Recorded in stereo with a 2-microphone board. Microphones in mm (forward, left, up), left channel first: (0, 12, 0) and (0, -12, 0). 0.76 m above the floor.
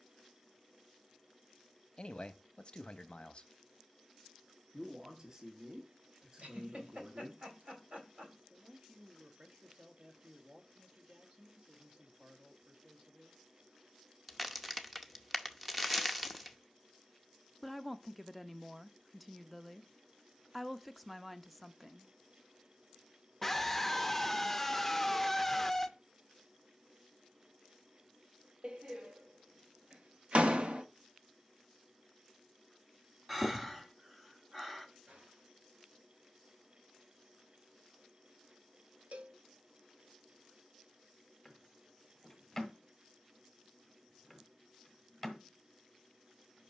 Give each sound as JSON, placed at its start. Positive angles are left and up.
{"t": 2.0, "sound": "a man speaking", "side_deg": 45, "distance_m": 0.7}
{"t": 4.7, "sound": "a man speaking", "side_deg": -30, "distance_m": 1.3}
{"t": 6.4, "sound": "a giggle", "side_deg": -60, "distance_m": 4.0}
{"t": 8.5, "sound": "a man speaking", "side_deg": -50, "distance_m": 1.5}
{"t": 14.3, "sound": "a crack", "side_deg": -5, "distance_m": 0.8}
{"t": 17.6, "sound": "a woman speaking", "side_deg": -5, "distance_m": 0.5}
{"t": 23.4, "sound": "a scream", "side_deg": 10, "distance_m": 0.7}
{"t": 28.6, "sound": "a door slam", "side_deg": -55, "distance_m": 0.8}
{"t": 33.3, "sound": "breathing", "side_deg": -5, "distance_m": 1.0}
{"t": 35.1, "sound": "a gunshot", "side_deg": -75, "distance_m": 2.0}
{"t": 39.1, "sound": "a cowbell", "side_deg": -75, "distance_m": 0.8}
{"t": 41.5, "sound": "a drawer", "side_deg": 0, "distance_m": 1.6}